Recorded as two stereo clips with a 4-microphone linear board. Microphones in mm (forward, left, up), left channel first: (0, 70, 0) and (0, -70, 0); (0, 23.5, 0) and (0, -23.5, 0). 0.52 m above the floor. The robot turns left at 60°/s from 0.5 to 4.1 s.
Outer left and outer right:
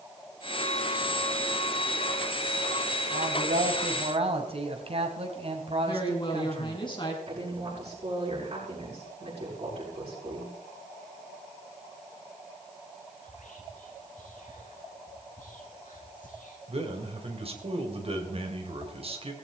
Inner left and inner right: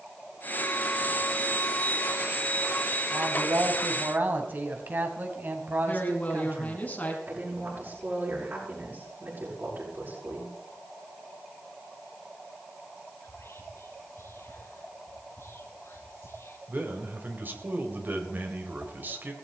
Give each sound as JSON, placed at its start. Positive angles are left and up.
{"t": 3.1, "sound": "a man speaking", "azimuth_deg": -75, "distance_m": 3.0}
{"t": 5.8, "sound": "a woman speaking", "side_deg": 35, "distance_m": 5.0}
{"t": 7.3, "sound": "a woman speaking", "side_deg": -50, "distance_m": 8.5}
{"t": 13.2, "sound": "whispering", "side_deg": 65, "distance_m": 5.0}
{"t": 16.7, "sound": "a man speaking", "side_deg": -45, "distance_m": 3.0}